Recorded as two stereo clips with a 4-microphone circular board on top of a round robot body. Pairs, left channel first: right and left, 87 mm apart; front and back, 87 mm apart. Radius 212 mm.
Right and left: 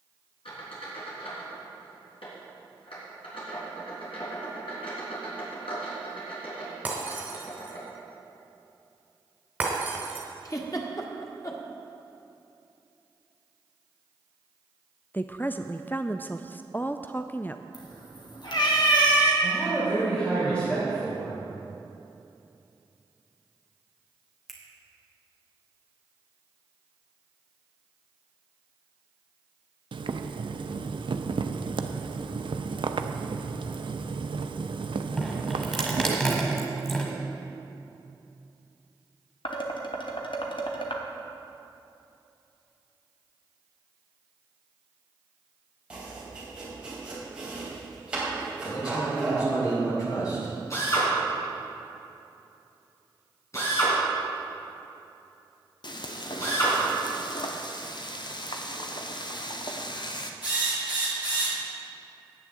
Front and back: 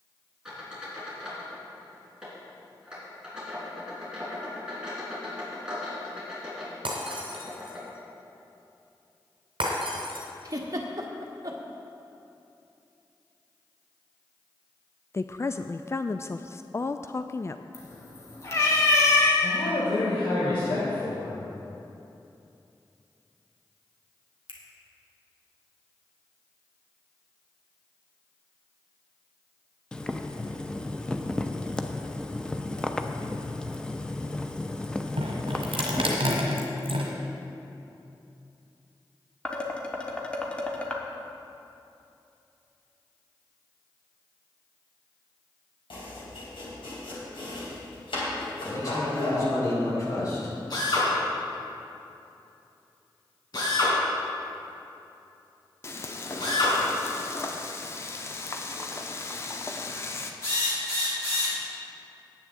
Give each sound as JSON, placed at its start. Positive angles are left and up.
{"t": 0.5, "sound": "a squeak", "azimuth_deg": -100, "distance_m": 3.5}
{"t": 6.8, "sound": "breaking glass", "azimuth_deg": 160, "distance_m": 1.0}
{"t": 10.4, "sound": "a giggle", "azimuth_deg": -135, "distance_m": 1.5}
{"t": 15.1, "sound": "a woman speaking", "azimuth_deg": -35, "distance_m": 0.5}
{"t": 17.7, "sound": "a cat meowing", "azimuth_deg": -55, "distance_m": 1.7}
{"t": 19.4, "sound": "a man speaking", "azimuth_deg": -15, "distance_m": 3.0}
{"t": 24.5, "sound": "a finger snap", "azimuth_deg": 0, "distance_m": 2.0}
{"t": 29.9, "sound": "boiling", "azimuth_deg": 80, "distance_m": 0.7}
{"t": 35.2, "sound": "dripping", "azimuth_deg": -175, "distance_m": 1.2}
{"t": 39.5, "sound": "dishes clattering", "azimuth_deg": -80, "distance_m": 1.2}
{"t": 45.9, "sound": "chopping", "azimuth_deg": 10, "distance_m": 3.5}
{"t": 48.6, "sound": "a man speaking", "azimuth_deg": -50, "distance_m": 4.5}
{"t": 50.7, "sound": "a drill", "azimuth_deg": -35, "distance_m": 4.5}
{"t": 55.8, "sound": "frying", "azimuth_deg": -60, "distance_m": 0.6}
{"t": 60.4, "sound": "a drill", "azimuth_deg": -60, "distance_m": 3.5}